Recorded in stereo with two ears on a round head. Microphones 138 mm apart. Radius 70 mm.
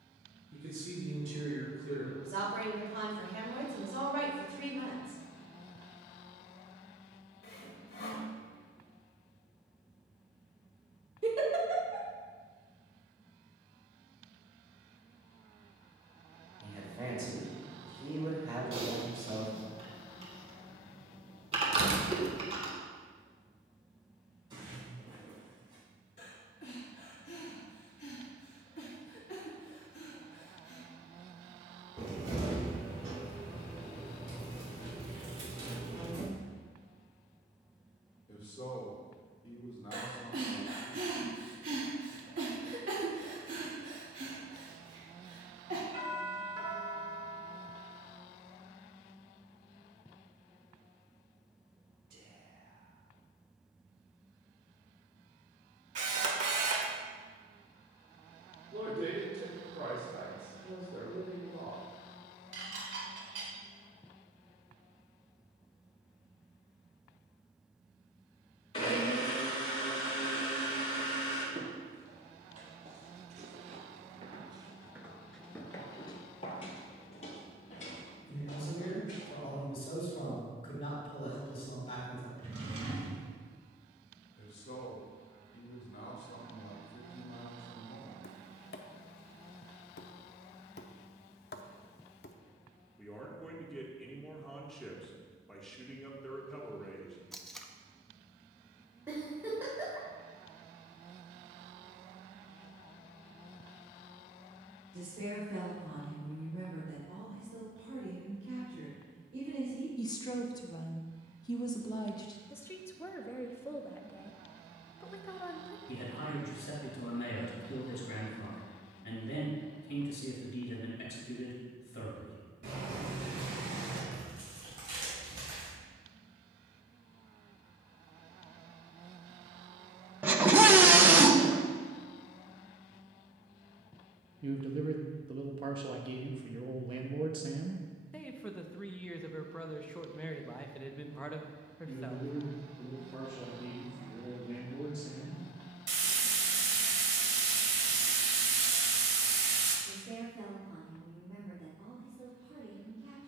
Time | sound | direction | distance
0.5 | a man speaking | 60° right (ahead or behind) | 3.5 m
2.2 | a woman speaking | 65° right (ahead or behind) | 3.5 m
7.4 | sawing | 75° left (ahead or behind) | 1.2 m
11.2 | a giggle | 35° right (ahead or behind) | 1.4 m
16.6 | a man speaking | 25° right (ahead or behind) | 3 m
18.7 | typing on a keyboard | 40° right (ahead or behind) | 1.8 m
21.7 | tearing paper | 80° right | 1.4 m
24.5 | a splash | 30° right (ahead or behind) | 3.5 m
26.2 | breathing | 45° left (ahead or behind) | 3 m
32.0 | a cupboard door | 40° right (ahead or behind) | 2 m
38.3 | a man speaking | 30° left (ahead or behind) | 1.4 m
39.9 | breathing | 55° right (ahead or behind) | 2 m
45.9 | a doorbell | 35° right (ahead or behind) | 1.7 m
52.1 | whispering | 60° right (ahead or behind) | 2.5 m
56.0 | a camera shutter | 50° right (ahead or behind) | 1.3 m
58.7 | a woman speaking | 60° right (ahead or behind) | 2.5 m
62.5 | dishes clattering | 85° right | 1.8 m
68.7 | a blender | 35° left (ahead or behind) | 2.5 m
71.5 | footsteps | 55° right (ahead or behind) | 2.5 m
78.3 | a man speaking | 40° left (ahead or behind) | 3.5 m
82.4 | a drawer | 40° right (ahead or behind) | 2.5 m
84.4 | a man speaking | 70° left (ahead or behind) | 1.9 m
88.2 | tapping | 70° left (ahead or behind) | 0.6 m
93.0 | a man speaking | 5° left (ahead or behind) | 1.1 m
97.3 | tape being pulled | centre (ahead or behind) | 0.6 m
99.1 | a giggle | 15° right (ahead or behind) | 2.5 m
104.9 | a woman speaking | 80° right | 3 m
110.0 | a woman speaking | 25° left (ahead or behind) | 0.7 m
112.5 | a woman speaking | 15° left (ahead or behind) | 0.7 m
115.9 | a man speaking | 70° left (ahead or behind) | 1.8 m
122.6 | boiling | 70° right (ahead or behind) | 3 m
124.1 | tearing paper | 30° right (ahead or behind) | 3.5 m
130.2 | a scream | 10° right (ahead or behind) | 0.5 m
134.4 | a man speaking | 30° right (ahead or behind) | 0.6 m
138.1 | a man speaking | 10° left (ahead or behind) | 0.7 m
141.9 | a man speaking | 10° right (ahead or behind) | 1.4 m
145.9 | frying | 80° right | 1.5 m
149.8 | a woman speaking | 30° right (ahead or behind) | 2.0 m